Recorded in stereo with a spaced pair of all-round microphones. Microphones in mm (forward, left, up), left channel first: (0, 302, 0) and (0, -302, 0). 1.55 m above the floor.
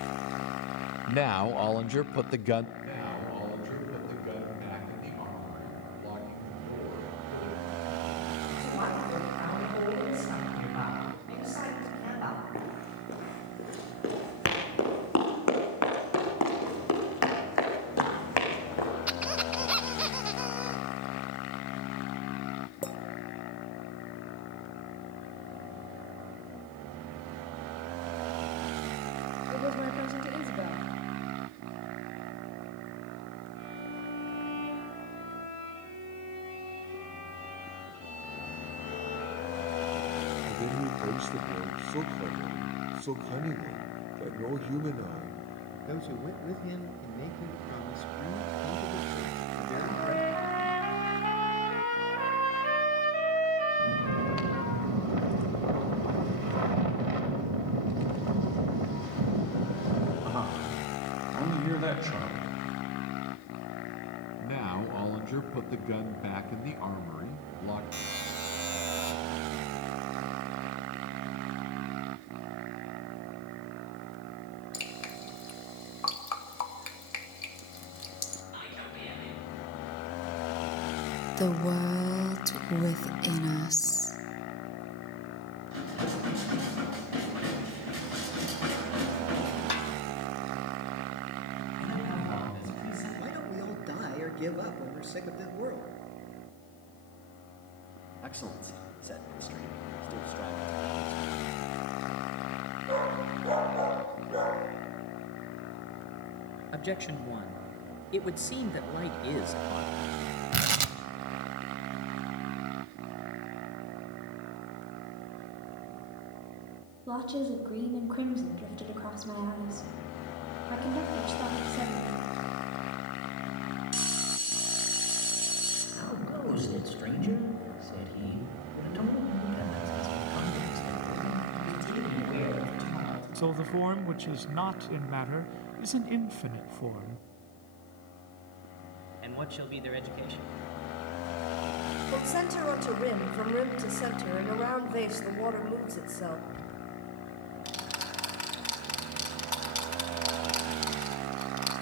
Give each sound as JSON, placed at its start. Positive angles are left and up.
{"t": 1.1, "sound": "a man speaking", "side_deg": 65, "distance_m": 0.5}
{"t": 2.8, "sound": "a man speaking", "side_deg": -65, "distance_m": 5.5}
{"t": 8.6, "sound": "a man speaking", "side_deg": -60, "distance_m": 5.0}
{"t": 12.6, "sound": "running footsteps", "side_deg": 15, "distance_m": 6.0}
{"t": 19.1, "sound": "a squeak", "side_deg": 0, "distance_m": 0.8}
{"t": 22.8, "sound": "a clink", "side_deg": 10, "distance_m": 1.0}
{"t": 29.5, "sound": "a woman speaking", "side_deg": -15, "distance_m": 2.5}
{"t": 33.6, "sound": "a violin", "side_deg": -60, "distance_m": 8.5}
{"t": 40.5, "sound": "a man speaking", "side_deg": -10, "distance_m": 1.3}
{"t": 45.9, "sound": "a man speaking", "side_deg": 20, "distance_m": 1.3}
{"t": 49.7, "sound": "a trumpet", "side_deg": -45, "distance_m": 3.0}
{"t": 53.8, "sound": "snoring", "side_deg": -60, "distance_m": 2.0}
{"t": 60.2, "sound": "a man speaking", "side_deg": -5, "distance_m": 3.0}
{"t": 64.4, "sound": "a man speaking", "side_deg": 30, "distance_m": 0.8}
{"t": 67.9, "sound": "a buzzer", "side_deg": -30, "distance_m": 2.0}
{"t": 74.7, "sound": "dripping", "side_deg": 80, "distance_m": 1.8}
{"t": 78.5, "sound": "whispering", "side_deg": -15, "distance_m": 2.5}
{"t": 81.4, "sound": "a woman speaking", "side_deg": 5, "distance_m": 0.7}
{"t": 85.7, "sound": "dishes clattering", "side_deg": -70, "distance_m": 8.0}
{"t": 89.7, "sound": "a snare drum", "side_deg": 40, "distance_m": 1.2}
{"t": 91.8, "sound": "a man speaking", "side_deg": -40, "distance_m": 8.5}
{"t": 93.2, "sound": "a man speaking", "side_deg": -20, "distance_m": 2.0}
{"t": 98.2, "sound": "a man speaking", "side_deg": 5, "distance_m": 2.5}
{"t": 102.9, "sound": "a dog barking", "side_deg": -10, "distance_m": 5.0}
{"t": 106.7, "sound": "a man speaking", "side_deg": 20, "distance_m": 1.1}
{"t": 110.5, "sound": "tearing paper", "side_deg": -55, "distance_m": 0.7}
{"t": 117.1, "sound": "a woman speaking", "side_deg": -5, "distance_m": 4.0}
{"t": 123.9, "sound": "a bell", "side_deg": 30, "distance_m": 4.0}
{"t": 126.0, "sound": "a man speaking", "side_deg": 85, "distance_m": 4.0}
{"t": 131.5, "sound": "a man speaking", "side_deg": 45, "distance_m": 9.0}
{"t": 133.3, "sound": "a man speaking", "side_deg": -35, "distance_m": 0.6}
{"t": 139.2, "sound": "a man speaking", "side_deg": -40, "distance_m": 1.3}
{"t": 142.1, "sound": "a woman speaking", "side_deg": 85, "distance_m": 1.7}
{"t": 146.5, "sound": "ticking", "side_deg": 35, "distance_m": 3.5}